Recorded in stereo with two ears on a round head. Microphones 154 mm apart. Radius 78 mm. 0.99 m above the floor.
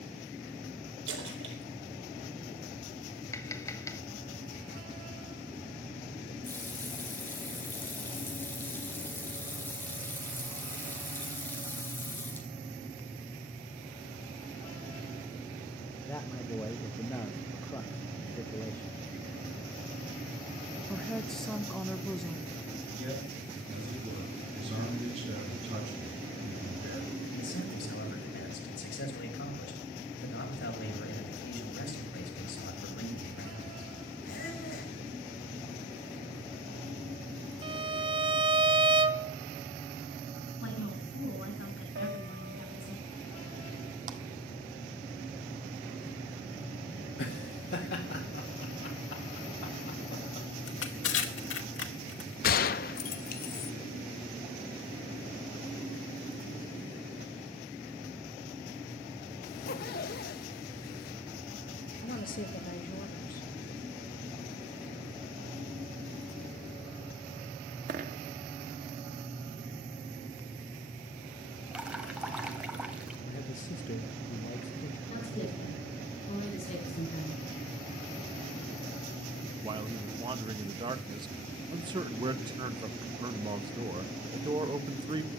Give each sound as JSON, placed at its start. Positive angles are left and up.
{"t": 1.1, "sound": "a splash", "side_deg": -80, "distance_m": 4.5}
{"t": 3.3, "sound": "tapping", "side_deg": 20, "distance_m": 1.2}
{"t": 6.5, "sound": "a running tap", "side_deg": 10, "distance_m": 2.0}
{"t": 16.1, "sound": "a man speaking", "side_deg": 15, "distance_m": 0.8}
{"t": 20.9, "sound": "a woman speaking", "side_deg": 5, "distance_m": 0.9}
{"t": 23.0, "sound": "a man speaking", "side_deg": -35, "distance_m": 8.5}
{"t": 27.3, "sound": "a man speaking", "side_deg": 70, "distance_m": 4.5}
{"t": 34.2, "sound": "a squeak", "side_deg": 55, "distance_m": 5.5}
{"t": 37.6, "sound": "a violin", "side_deg": -30, "distance_m": 0.7}
{"t": 40.6, "sound": "a woman speaking", "side_deg": 85, "distance_m": 6.5}
{"t": 42.0, "sound": "a piano", "side_deg": -65, "distance_m": 1.8}
{"t": 44.1, "sound": "a clap", "side_deg": -45, "distance_m": 1.5}
{"t": 47.2, "sound": "laughter", "side_deg": 65, "distance_m": 2.0}
{"t": 50.7, "sound": "crushing", "side_deg": 85, "distance_m": 2.0}
{"t": 52.4, "sound": "a gunshot", "side_deg": 55, "distance_m": 0.6}
{"t": 59.4, "sound": "a zipper", "side_deg": 60, "distance_m": 0.9}
{"t": 62.0, "sound": "a woman speaking", "side_deg": 50, "distance_m": 1.8}
{"t": 67.9, "sound": "a dropped coin", "side_deg": -50, "distance_m": 0.8}
{"t": 71.7, "sound": "dripping", "side_deg": -5, "distance_m": 1.4}
{"t": 73.3, "sound": "a man speaking", "side_deg": 45, "distance_m": 1.1}
{"t": 75.1, "sound": "a woman speaking", "side_deg": 35, "distance_m": 9.0}
{"t": 79.6, "sound": "a man speaking", "side_deg": -25, "distance_m": 0.9}